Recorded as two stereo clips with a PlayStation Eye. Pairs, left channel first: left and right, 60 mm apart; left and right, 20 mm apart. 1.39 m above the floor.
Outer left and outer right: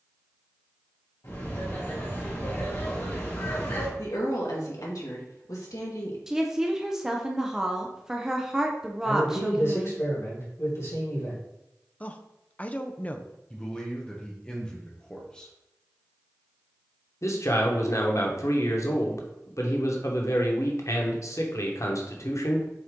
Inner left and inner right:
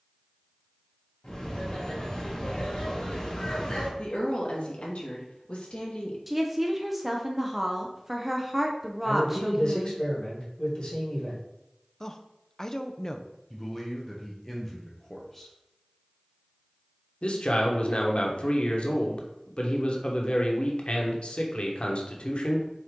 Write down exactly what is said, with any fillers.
The earl, as he entered, was standing. She had seated herself in the hall, for her heart I throbbed repeated this chokingly. experiment with the same event. Oh, I don't know. He believed that he envied the corpse. This child was now about three years old, but he was of a very weak and sickly constitution.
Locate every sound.
1.2 s laughter: 50° left (ahead or behind), 3 m
4.0 s a woman speaking: 70° left (ahead or behind), 2.0 m
6.3 s a woman speaking: 10° right (ahead or behind), 0.7 m
9.0 s a man speaking: 50° left (ahead or behind), 3.5 m
12.0 s a woman speaking: 25° left (ahead or behind), 0.6 m
13.5 s a man speaking: 15° left (ahead or behind), 1.1 m
17.2 s a man speaking: 55° left (ahead or behind), 1.1 m